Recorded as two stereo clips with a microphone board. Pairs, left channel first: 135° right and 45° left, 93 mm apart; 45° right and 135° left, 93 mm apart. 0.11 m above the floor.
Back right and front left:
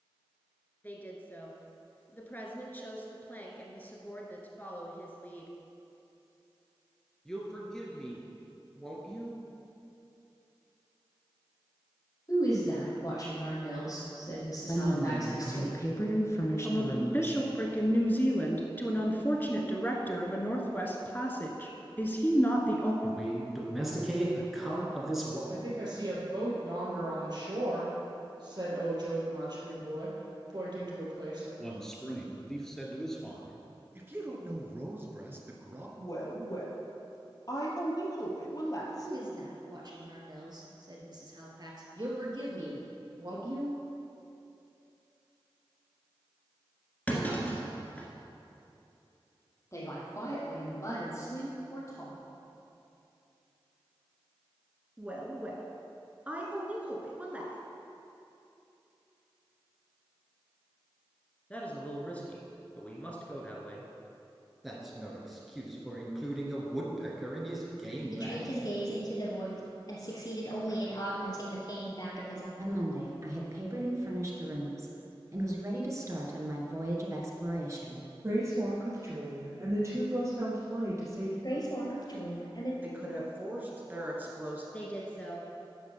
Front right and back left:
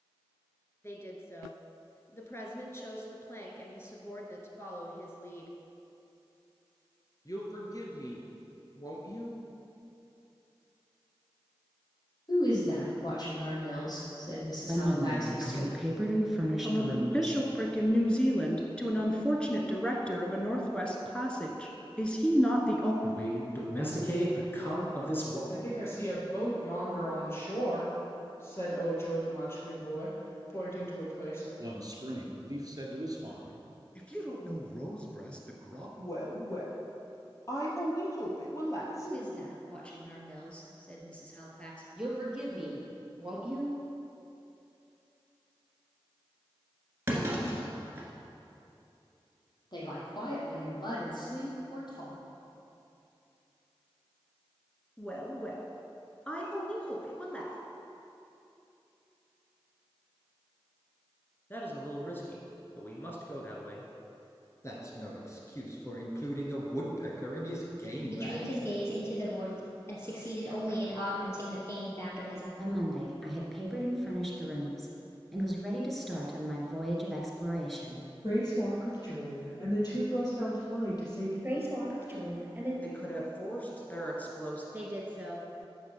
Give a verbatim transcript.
They did so. The president chose the plank and his subordinates followed his lead. You'll forgive me, won't you? "Who is that watching our bills?" said missus Someone needs to see Halifax. the paper and furnish From the a room. bishopric in New Zealand to an unfortunate director of a Northwest Passage. Is he not the only we domesticate a cub of this world? "I think I see a boat yonder on the shore," said Ojo the much-green boy, pointing to a place of On the string, Leaf said to his father, "If you don't know Rosebreast the Grub—" "Well, well, I only hope it will last." "Who is that watching our bills?" said missus Halifax. "You'll forgive me, won't you?" They got quiet when Bud and Sweet were talking. Well, well, I only hope it will last. That is a little risky, but we must go that way. That's no excuse for including a woodpecker in his game He bag. Dragged his gaze into the void and succeeded only in augmenting the pain back of his. By Monday, I had papered and furnished the rooms, and was ready to start on my voyage of exploration. Grace walked with Julia, and the two girls found time to say Grace walked with Julia, and the... They could have forced their explosive. They did so.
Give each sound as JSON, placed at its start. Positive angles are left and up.
{"t": 0.8, "sound": "a woman speaking", "azimuth_deg": -80, "distance_m": 1.3}
{"t": 7.2, "sound": "a woman speaking", "azimuth_deg": -55, "distance_m": 1.4}
{"t": 12.3, "sound": "a woman speaking", "azimuth_deg": -85, "distance_m": 3.5}
{"t": 14.7, "sound": "a woman speaking", "azimuth_deg": -140, "distance_m": 1.4}
{"t": 16.6, "sound": "a woman speaking", "azimuth_deg": -105, "distance_m": 1.2}
{"t": 23.0, "sound": "a man speaking", "azimuth_deg": -35, "distance_m": 1.8}
{"t": 25.5, "sound": "a woman speaking", "azimuth_deg": 15, "distance_m": 3.0}
{"t": 31.6, "sound": "a man speaking", "azimuth_deg": 140, "distance_m": 1.5}
{"t": 34.0, "sound": "a man speaking", "azimuth_deg": 15, "distance_m": 1.2}
{"t": 36.0, "sound": "a woman speaking", "azimuth_deg": -95, "distance_m": 2.0}
{"t": 39.0, "sound": "a woman speaking", "azimuth_deg": 30, "distance_m": 2.0}
{"t": 42.0, "sound": "a woman speaking", "azimuth_deg": 55, "distance_m": 2.5}
{"t": 47.1, "sound": "a clunk", "azimuth_deg": 170, "distance_m": 1.6}
{"t": 49.7, "sound": "a woman speaking", "azimuth_deg": -80, "distance_m": 3.0}
{"t": 55.0, "sound": "a woman speaking", "azimuth_deg": 5, "distance_m": 1.2}
{"t": 61.5, "sound": "a man speaking", "azimuth_deg": -80, "distance_m": 1.5}
{"t": 64.6, "sound": "a man speaking", "azimuth_deg": -40, "distance_m": 1.9}
{"t": 68.1, "sound": "a woman speaking", "azimuth_deg": -105, "distance_m": 2.0}
{"t": 72.6, "sound": "a woman speaking", "azimuth_deg": 40, "distance_m": 1.6}
{"t": 78.2, "sound": "a woman speaking", "azimuth_deg": -10, "distance_m": 3.0}
{"t": 81.4, "sound": "a woman speaking", "azimuth_deg": -160, "distance_m": 2.5}
{"t": 82.8, "sound": "a woman speaking", "azimuth_deg": 5, "distance_m": 1.6}
{"t": 84.7, "sound": "a woman speaking", "azimuth_deg": 175, "distance_m": 1.3}